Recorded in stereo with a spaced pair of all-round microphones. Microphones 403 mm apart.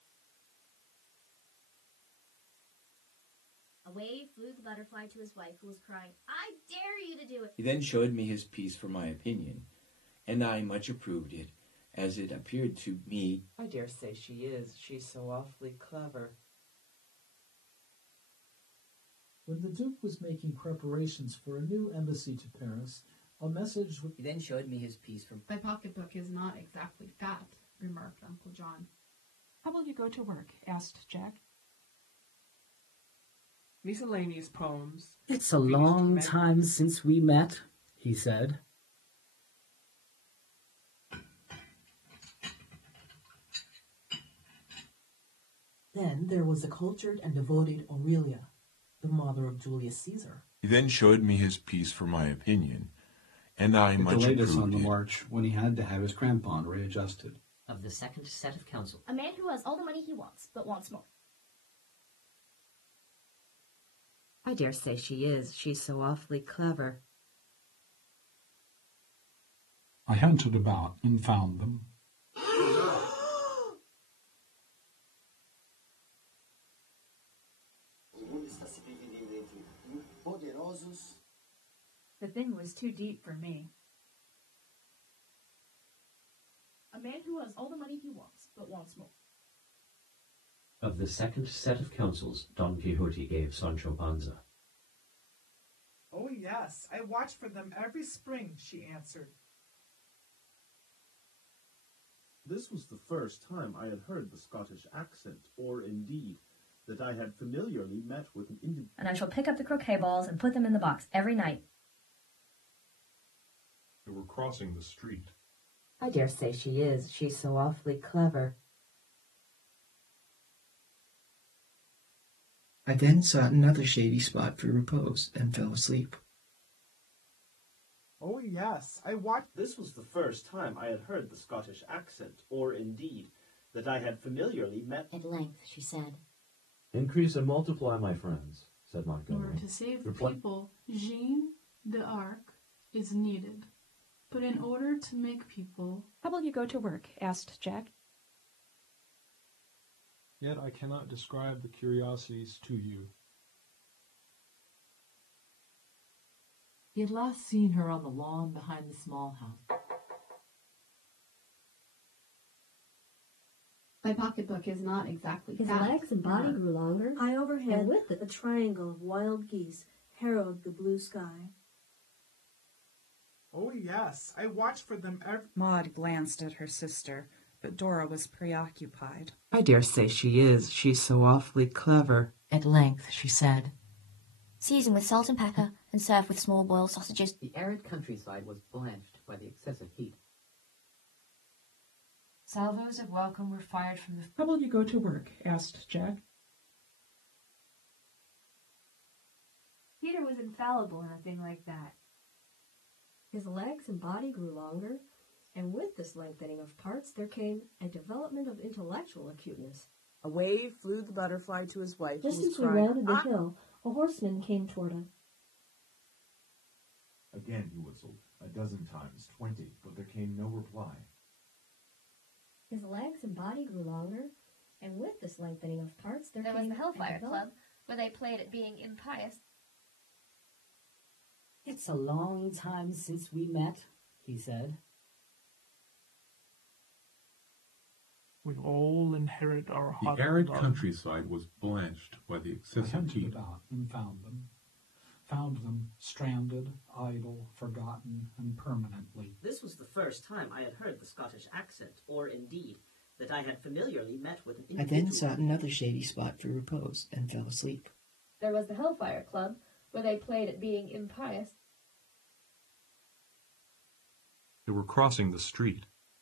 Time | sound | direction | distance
3.9 | a woman speaking | 35° left (ahead or behind) | 2.5 m
7.6 | a man speaking | 20° left (ahead or behind) | 1.2 m
13.6 | a woman speaking | 15° right (ahead or behind) | 2.5 m
19.5 | a man speaking | 10° right (ahead or behind) | 1.4 m
24.2 | a man speaking | 20° left (ahead or behind) | 1.7 m
25.5 | a woman speaking | 30° left (ahead or behind) | 1.8 m
29.6 | a woman speaking | 60° right (ahead or behind) | 0.7 m
33.8 | a woman speaking | 25° left (ahead or behind) | 1.0 m
35.3 | a man speaking | 30° left (ahead or behind) | 0.6 m
41.1 | a clink | 20° left (ahead or behind) | 3 m
45.9 | a woman speaking | 15° left (ahead or behind) | 3.5 m
50.6 | a man speaking | 75° left (ahead or behind) | 0.6 m
54.0 | a man speaking | 15° right (ahead or behind) | 1.5 m
57.7 | a man speaking | 50° left (ahead or behind) | 1.5 m
59.1 | a woman speaking | 5° right (ahead or behind) | 1.9 m
64.5 | a woman speaking | 40° left (ahead or behind) | 0.6 m
70.1 | a man speaking | 75° right (ahead or behind) | 0.8 m
72.4 | breathing | 40° left (ahead or behind) | 0.7 m
78.1 | a man speaking | 50° right (ahead or behind) | 1.7 m
82.2 | a woman speaking | 5° right (ahead or behind) | 1.6 m
86.9 | a woman speaking | 5° left (ahead or behind) | 2.5 m
90.8 | a man speaking | 30° left (ahead or behind) | 2.5 m
96.1 | a woman speaking | 25° left (ahead or behind) | 3.5 m
102.5 | a man speaking | 10° left (ahead or behind) | 3 m
109.0 | a woman speaking | centre (ahead or behind) | 1.5 m
114.1 | a man speaking | 10° right (ahead or behind) | 2.5 m
116.0 | a woman speaking | 5° left (ahead or behind) | 3.5 m
122.9 | a man speaking | 25° right (ahead or behind) | 1.0 m
128.2 | a woman speaking | 10° left (ahead or behind) | 0.6 m
129.6 | a man speaking | 5° right (ahead or behind) | 4 m
135.1 | a woman speaking | 10° left (ahead or behind) | 1.2 m
136.9 | a man speaking | 5° left (ahead or behind) | 3.5 m
139.3 | a woman speaking | 40° left (ahead or behind) | 1.1 m
146.2 | a woman speaking | centre (ahead or behind) | 0.6 m
150.4 | a man speaking | 65° right (ahead or behind) | 0.5 m
157.0 | a woman speaking | 45° left (ahead or behind) | 1.9 m
159.7 | tapping | 25° right (ahead or behind) | 0.6 m
164.0 | a woman speaking | 10° left (ahead or behind) | 1.7 m
165.6 | a woman speaking | 40° left (ahead or behind) | 0.7 m
167.2 | a woman speaking | 5° left (ahead or behind) | 4 m
173.5 | a woman speaking | 35° left (ahead or behind) | 1.2 m
175.6 | a woman speaking | 25° left (ahead or behind) | 0.6 m
179.5 | a woman speaking | 45° right (ahead or behind) | 0.6 m
182.5 | a woman speaking | 75° left (ahead or behind) | 0.5 m
184.6 | a woman speaking | 70° left (ahead or behind) | 0.5 m
187.4 | a man speaking | 5° left (ahead or behind) | 4 m
192.5 | a woman speaking | 70° right (ahead or behind) | 1.3 m
194.4 | a woman speaking | 30° right (ahead or behind) | 1.0 m
200.0 | a woman speaking | 45° left (ahead or behind) | 1.2 m
203.3 | a woman speaking | 40° left (ahead or behind) | 2 m
210.2 | a woman speaking | 10° left (ahead or behind) | 0.5 m
212.2 | a woman speaking | 15° right (ahead or behind) | 0.8 m
217.3 | a man speaking | 5° right (ahead or behind) | 1.7 m
222.7 | a woman speaking | 20° left (ahead or behind) | 1.9 m
226.4 | a woman speaking | 70° right (ahead or behind) | 0.8 m
231.7 | a man speaking | 20° left (ahead or behind) | 1.2 m
238.4 | a woman speaking | 65° right (ahead or behind) | 0.5 m
240.0 | a man speaking | 35° right (ahead or behind) | 0.8 m
242.8 | a man speaking | 5° left (ahead or behind) | 4 m
249.4 | a man speaking | 40° left (ahead or behind) | 1.7 m
254.8 | a man speaking | 20° left (ahead or behind) | 0.6 m
258.4 | a woman speaking | 10° left (ahead or behind) | 4 m
264.7 | a man speaking | 45° right (ahead or behind) | 0.5 m